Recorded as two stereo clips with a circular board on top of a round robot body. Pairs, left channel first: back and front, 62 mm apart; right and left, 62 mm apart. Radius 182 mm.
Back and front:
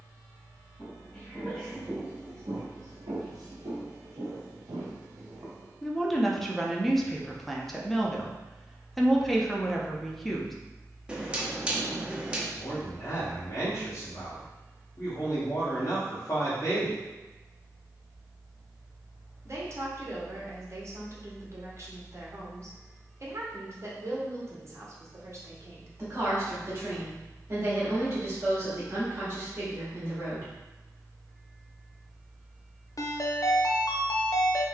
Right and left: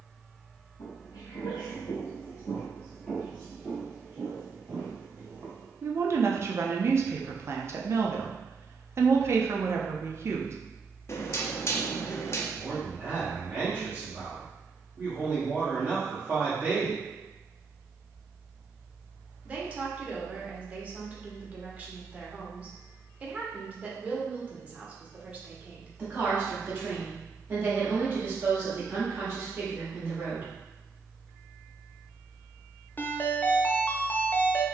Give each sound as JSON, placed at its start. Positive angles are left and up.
{"t": 0.8, "sound": "footsteps", "azimuth_deg": -110, "distance_m": 1.1}
{"t": 5.8, "sound": "a woman speaking", "azimuth_deg": 95, "distance_m": 1.0}
{"t": 11.1, "sound": "knocking", "azimuth_deg": -70, "distance_m": 1.0}
{"t": 12.6, "sound": "a man speaking", "azimuth_deg": 145, "distance_m": 1.5}
{"t": 19.4, "sound": "a woman speaking", "azimuth_deg": 30, "distance_m": 1.5}
{"t": 26.0, "sound": "a woman speaking", "azimuth_deg": 40, "distance_m": 2.0}
{"t": 33.0, "sound": "a ringtone", "azimuth_deg": -150, "distance_m": 0.5}